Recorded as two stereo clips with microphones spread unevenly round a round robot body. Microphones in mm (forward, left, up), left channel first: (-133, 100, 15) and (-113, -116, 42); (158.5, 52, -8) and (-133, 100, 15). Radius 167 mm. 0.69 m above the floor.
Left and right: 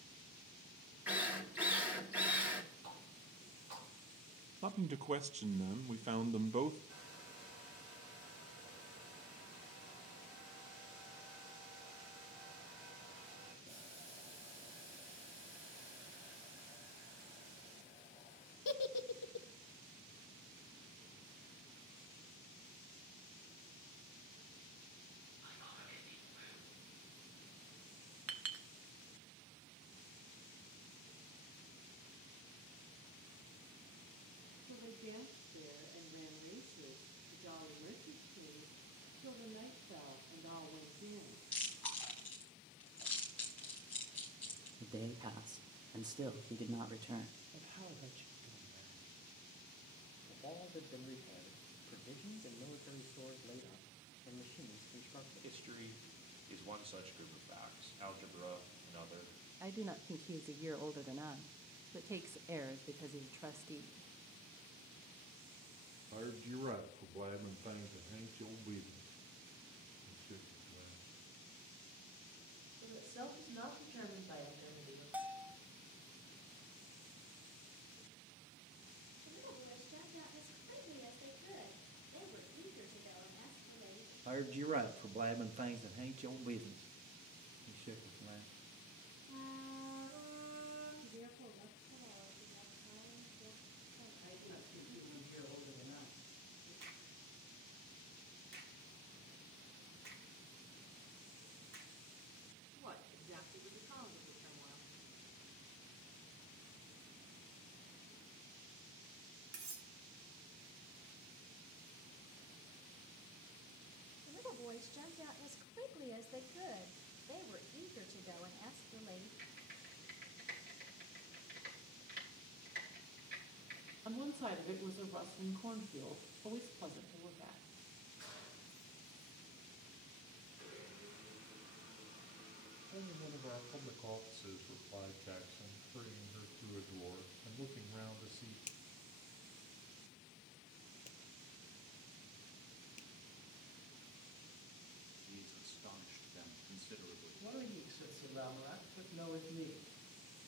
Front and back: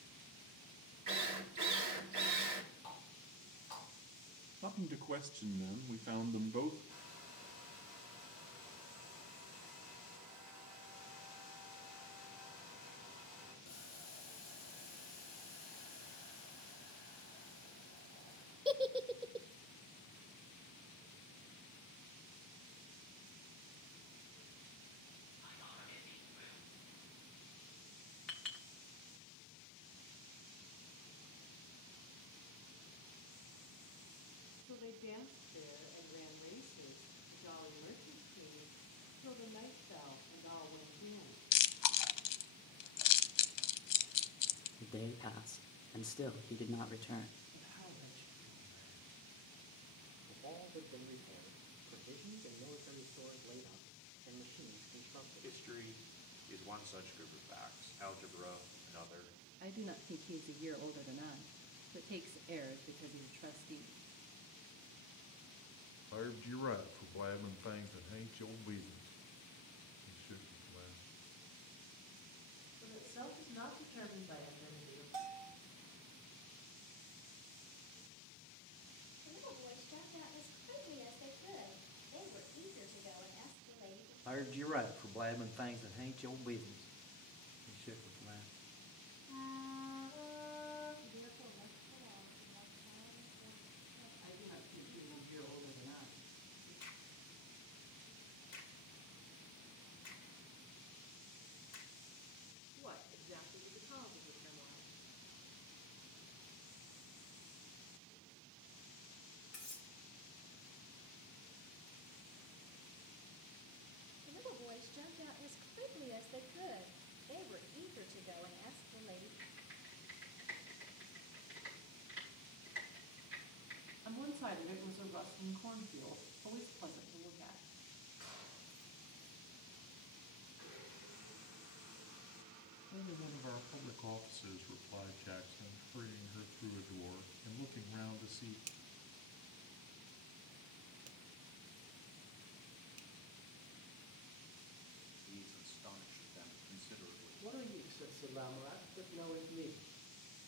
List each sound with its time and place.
1.1 s a drill: 170° right, 1.8 m
2.8 s a running tap: 70° right, 5.5 m
4.6 s a man speaking: 135° right, 0.5 m
6.9 s a hair dryer: 75° right, 3.5 m
13.6 s boiling: 35° right, 3.5 m
18.6 s a giggle: 95° left, 0.6 m
25.4 s whispering: 75° right, 3 m
28.3 s a clink: 95° right, 0.9 m
34.6 s a woman speaking: 45° right, 1.0 m
41.5 s chewing: 10° left, 0.7 m
44.8 s a man speaking: 30° right, 0.5 m
47.5 s a man speaking: 140° right, 1.4 m
50.3 s a man speaking: 165° left, 1.1 m
55.4 s a man speaking: 110° right, 1.1 m
59.6 s a woman speaking: 165° right, 0.6 m
66.1 s a man speaking: 25° right, 0.8 m
72.8 s a woman speaking: 95° right, 3.5 m
75.1 s a bell: 170° right, 1.0 m
79.2 s a woman speaking: 40° right, 4 m
84.2 s a man speaking: 90° right, 0.9 m
89.3 s a flute: 100° right, 3.5 m
91.0 s a woman speaking: 110° right, 2 m
94.2 s a woman speaking: 55° right, 5.5 m
96.8 s a crack: 50° right, 1.4 m
102.8 s a woman speaking: 135° right, 4.5 m
109.5 s cutlery clinking: 100° right, 1.6 m
114.3 s a woman speaking: 160° right, 1.2 m
119.4 s typing on a keyboard: 130° right, 3.5 m
124.0 s a woman speaking: 145° right, 2 m
128.2 s a gunshot: 100° right, 5 m
130.6 s a blender: 70° right, 5 m
132.9 s a man speaking: 10° right, 1.0 m
138.7 s a finger snap: 140° left, 0.7 m
145.3 s a man speaking: 110° right, 1.7 m
147.4 s a man speaking: 105° right, 4 m